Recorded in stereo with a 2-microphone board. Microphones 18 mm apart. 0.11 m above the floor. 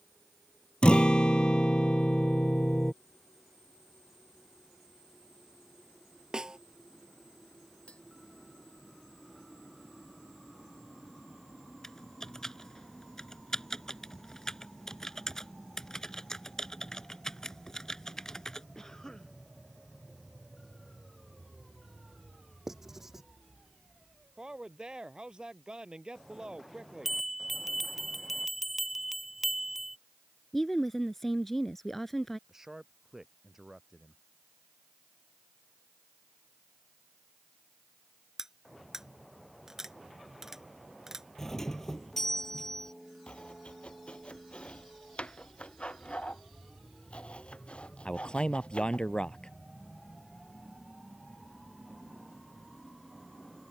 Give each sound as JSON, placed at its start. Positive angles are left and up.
{"t": 0.8, "sound": "a guitar", "side_deg": 60}
{"t": 6.3, "sound": "a snare drum", "side_deg": -40}
{"t": 7.9, "sound": "tapping", "side_deg": 75}
{"t": 11.8, "sound": "typing on a keyboard", "side_deg": 30}
{"t": 18.8, "sound": "a cough", "side_deg": 30}
{"t": 22.7, "sound": "writing", "side_deg": -20}
{"t": 24.4, "sound": "a woman speaking", "side_deg": -50}
{"t": 27.1, "sound": "a bell", "side_deg": -10}
{"t": 30.5, "sound": "a woman speaking", "side_deg": 15}
{"t": 32.5, "sound": "a man speaking", "side_deg": -25}
{"t": 38.4, "sound": "cutlery clinking", "side_deg": -25}
{"t": 41.4, "sound": "a doorbell", "side_deg": 20}
{"t": 43.3, "sound": "chopping", "side_deg": 75}
{"t": 48.0, "sound": "a man speaking", "side_deg": 50}